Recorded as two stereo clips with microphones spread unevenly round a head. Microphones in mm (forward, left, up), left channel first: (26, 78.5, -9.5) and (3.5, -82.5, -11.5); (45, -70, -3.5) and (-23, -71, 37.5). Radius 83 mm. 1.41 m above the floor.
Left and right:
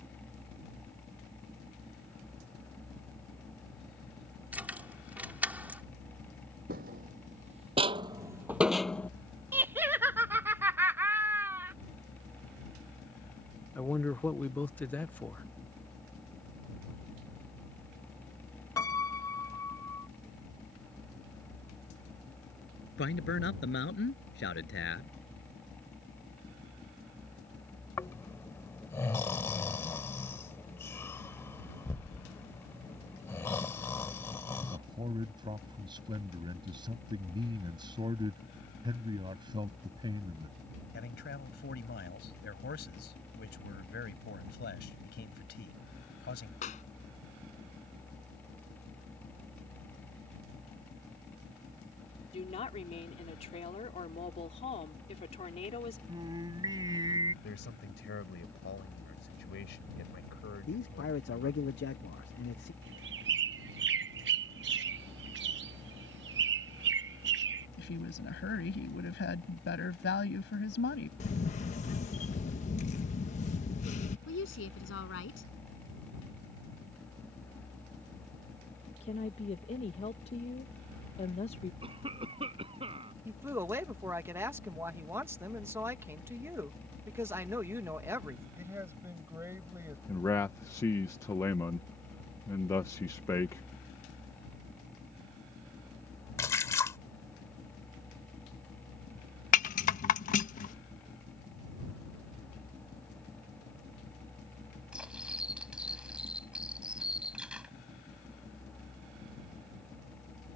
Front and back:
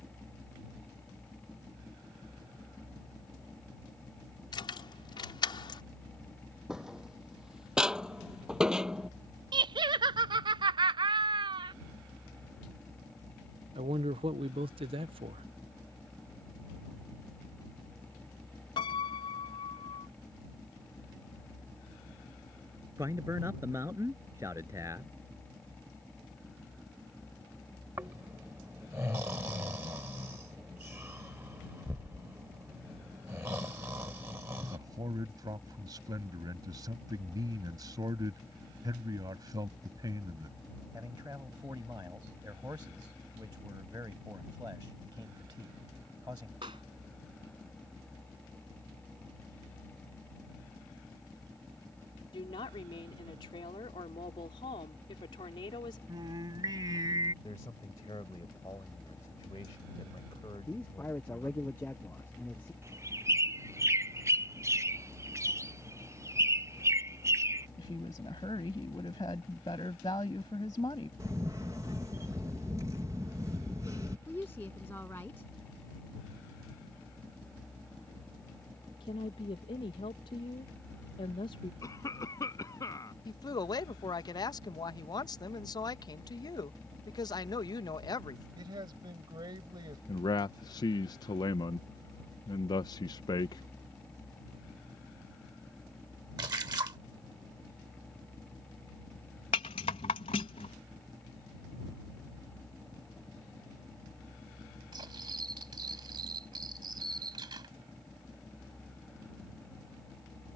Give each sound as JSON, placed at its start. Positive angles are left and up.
{"t": 4.5, "sound": "keys jangling", "azimuth_deg": -15}
{"t": 6.7, "sound": "footsteps", "azimuth_deg": -120}
{"t": 9.5, "sound": "laughter", "azimuth_deg": -175}
{"t": 13.8, "sound": "a man speaking", "azimuth_deg": 165}
{"t": 18.8, "sound": "a piano", "azimuth_deg": 10}
{"t": 23.0, "sound": "a man speaking", "azimuth_deg": 110}
{"t": 28.0, "sound": "snoring", "azimuth_deg": 155}
{"t": 34.6, "sound": "a man speaking", "azimuth_deg": -165}
{"t": 40.9, "sound": "a man speaking", "azimuth_deg": 115}
{"t": 46.6, "sound": "a clap", "azimuth_deg": 135}
{"t": 52.3, "sound": "a woman speaking", "azimuth_deg": 30}
{"t": 56.1, "sound": "singing", "azimuth_deg": -165}
{"t": 57.4, "sound": "a man speaking", "azimuth_deg": 65}
{"t": 60.7, "sound": "a man speaking", "azimuth_deg": 65}
{"t": 62.8, "sound": "a bird", "azimuth_deg": -125}
{"t": 67.8, "sound": "a woman speaking", "azimuth_deg": 65}
{"t": 71.2, "sound": "a camera shutter", "azimuth_deg": 130}
{"t": 74.3, "sound": "a woman speaking", "azimuth_deg": 80}
{"t": 79.0, "sound": "a woman speaking", "azimuth_deg": 30}
{"t": 81.8, "sound": "a cough", "azimuth_deg": -40}
{"t": 83.2, "sound": "a man speaking", "azimuth_deg": -20}
{"t": 88.6, "sound": "a man speaking", "azimuth_deg": -175}
{"t": 90.1, "sound": "a man speaking", "azimuth_deg": 10}
{"t": 96.4, "sound": "a splash", "azimuth_deg": 155}
{"t": 99.5, "sound": "a rattle", "azimuth_deg": 50}
{"t": 104.9, "sound": "cutlery clinking", "azimuth_deg": 180}